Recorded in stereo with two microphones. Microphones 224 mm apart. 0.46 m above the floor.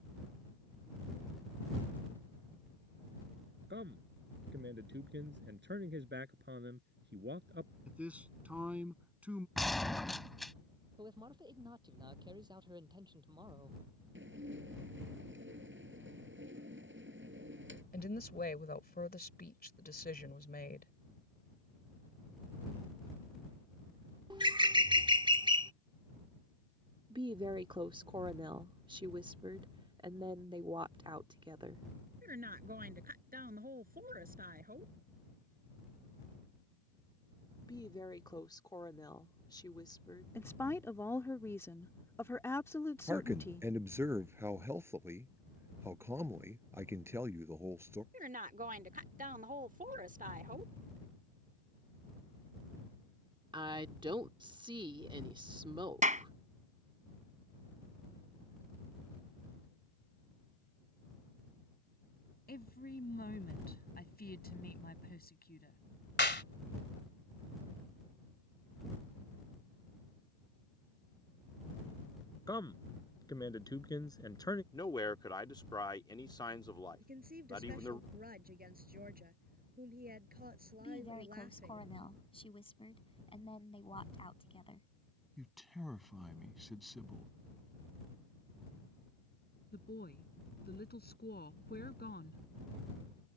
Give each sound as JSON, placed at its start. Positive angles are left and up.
{"t": 3.7, "sound": "a man speaking", "side_deg": -55}
{"t": 7.9, "sound": "a man speaking", "side_deg": -5}
{"t": 9.6, "sound": "a gunshot", "side_deg": 0}
{"t": 11.0, "sound": "a man speaking", "side_deg": -20}
{"t": 14.2, "sound": "dishes clattering", "side_deg": -65}
{"t": 17.9, "sound": "a woman speaking", "side_deg": 45}
{"t": 24.3, "sound": "a bird", "side_deg": -20}
{"t": 27.1, "sound": "a woman speaking", "side_deg": -20}
{"t": 32.2, "sound": "a woman speaking", "side_deg": -45}
{"t": 37.6, "sound": "a woman speaking", "side_deg": 20}
{"t": 40.4, "sound": "a woman speaking", "side_deg": 10}
{"t": 43.1, "sound": "a man speaking", "side_deg": -10}
{"t": 48.1, "sound": "a woman speaking", "side_deg": -40}
{"t": 53.5, "sound": "a woman speaking", "side_deg": -20}
{"t": 56.0, "sound": "a clap", "side_deg": -35}
{"t": 62.5, "sound": "a woman speaking", "side_deg": 45}
{"t": 66.2, "sound": "a clap", "side_deg": 55}
{"t": 72.5, "sound": "a man speaking", "side_deg": 20}
{"t": 74.7, "sound": "a man speaking", "side_deg": 20}
{"t": 77.0, "sound": "a woman speaking", "side_deg": -45}
{"t": 80.8, "sound": "a woman speaking", "side_deg": 25}
{"t": 85.4, "sound": "a man speaking", "side_deg": 0}
{"t": 89.7, "sound": "a woman speaking", "side_deg": 50}